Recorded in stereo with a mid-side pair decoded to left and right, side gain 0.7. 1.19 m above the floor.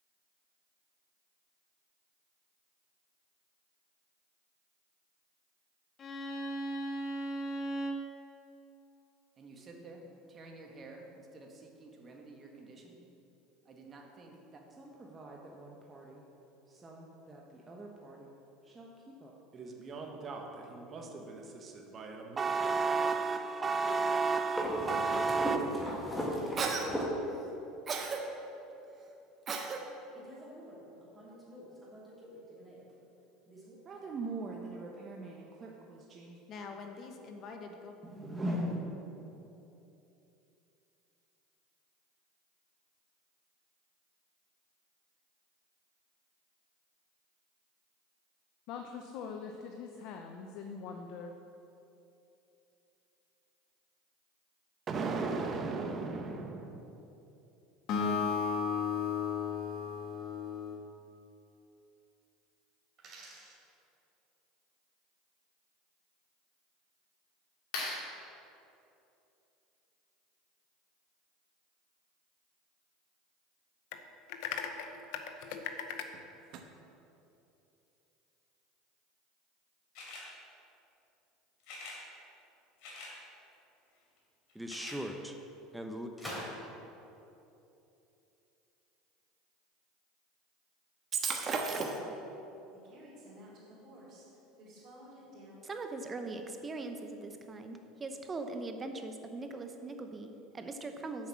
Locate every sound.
6.0 s a violin: 35° left, 0.9 m
9.4 s a man speaking: 30° right, 1.6 m
14.7 s a woman speaking: 20° right, 1.1 m
19.5 s a man speaking: 35° right, 1.5 m
22.4 s a buzzer: 25° right, 0.5 m
24.6 s breathing: 5° left, 1.9 m
26.6 s a cough: 30° right, 0.8 m
30.1 s a woman speaking: 15° right, 3 m
33.9 s a woman speaking: 35° right, 0.9 m
36.5 s a woman speaking: 45° left, 1.1 m
38.0 s a whoosh: 15° right, 1.5 m
48.7 s a woman speaking: 65° left, 0.7 m
54.9 s an explosion: 35° right, 0.8 m
57.9 s a guitar: 55° left, 1.7 m
63.0 s a dropped coin: 40° right, 2.5 m
67.7 s a clap: 65° left, 3 m
73.9 s typing on a keyboard: 70° left, 0.7 m
76.1 s a drawer: 60° right, 0.9 m
80.0 s a camera shutter: 65° left, 2.5 m
84.5 s a man speaking: 5° right, 0.7 m
86.2 s a gunshot: 10° left, 3 m
91.1 s breaking glass: 35° right, 1.1 m
92.7 s a woman speaking: 50° right, 3.5 m
95.6 s a woman speaking: 25° right, 0.9 m